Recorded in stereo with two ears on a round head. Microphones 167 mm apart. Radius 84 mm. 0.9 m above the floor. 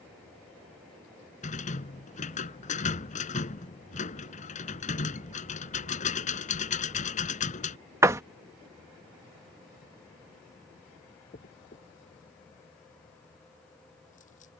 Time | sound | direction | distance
1.4 | a rattle | 40° left (ahead or behind) | ?
8.0 | a door slam | 15° right (ahead or behind) | ?
11.3 | a dropped coin | 40° left (ahead or behind) | ?